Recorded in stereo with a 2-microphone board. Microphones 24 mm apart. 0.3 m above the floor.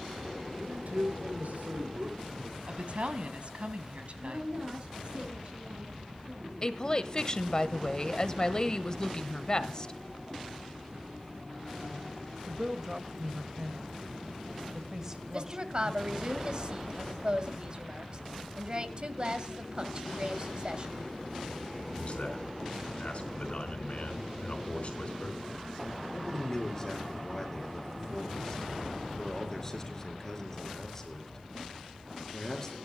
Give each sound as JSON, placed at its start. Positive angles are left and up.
{"t": 0.6, "sound": "a man speaking", "side_deg": -75, "distance_m": 4.5}
{"t": 2.7, "sound": "a woman speaking", "side_deg": -55, "distance_m": 1.9}
{"t": 4.2, "sound": "a woman speaking", "side_deg": -40, "distance_m": 6.5}
{"t": 6.6, "sound": "a woman speaking", "side_deg": 30, "distance_m": 1.1}
{"t": 12.5, "sound": "a woman speaking", "side_deg": -20, "distance_m": 1.3}
{"t": 15.3, "sound": "a woman speaking", "side_deg": -40, "distance_m": 1.8}
{"t": 21.9, "sound": "a man speaking", "side_deg": 50, "distance_m": 3.5}
{"t": 26.1, "sound": "a man speaking", "side_deg": 20, "distance_m": 4.0}